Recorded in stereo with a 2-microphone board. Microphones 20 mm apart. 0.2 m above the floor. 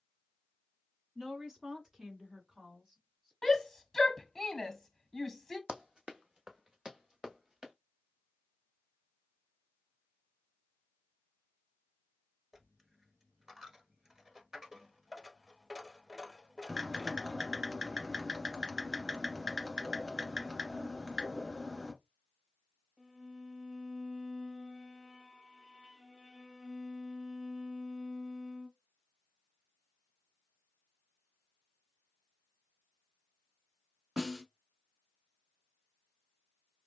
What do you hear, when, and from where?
1.1 s a woman speaking: 35° right (ahead or behind), 1.4 m; by 3.3 s 45° right (ahead or behind), 2.5 m
3.4 s a shout: 15° left (ahead or behind), 1.0 m
5.7 s running footsteps: 60° right (ahead or behind), 0.6 m; by 7.7 s 45° right (ahead or behind), 2.0 m
12.5 s a dropped coin: 30° right (ahead or behind), 0.9 m
16.7 s typing on a keyboard: 40° right (ahead or behind), 1.7 m
23.0 s a violin: 45° right (ahead or behind), 1.7 m
34.2 s a snare drum: 60° right (ahead or behind), 2 m